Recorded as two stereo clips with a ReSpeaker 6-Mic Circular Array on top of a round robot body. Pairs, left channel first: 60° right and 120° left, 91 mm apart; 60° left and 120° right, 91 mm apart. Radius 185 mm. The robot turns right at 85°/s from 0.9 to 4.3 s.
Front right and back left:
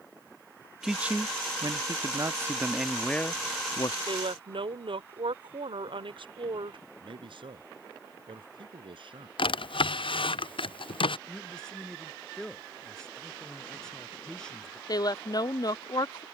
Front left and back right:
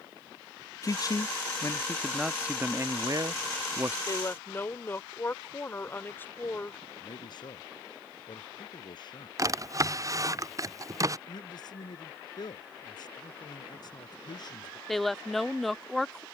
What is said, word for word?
Chi-Chi, when he could not see them anywhere, was... They left no nook or corner unexplored. Maybe so. But if people will shun... You disseminated filth and stifling exhalations. They left no nook or...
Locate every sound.
0.8 s a man speaking: 40° left; by 4.0 s 60° right
4.1 s a woman speaking: 105° left; by 6.8 s 125° left
7.0 s a man speaking: 95° left
9.4 s a drawer: 70° right
11.3 s a man speaking: 20° left
14.9 s a woman speaking: 25° right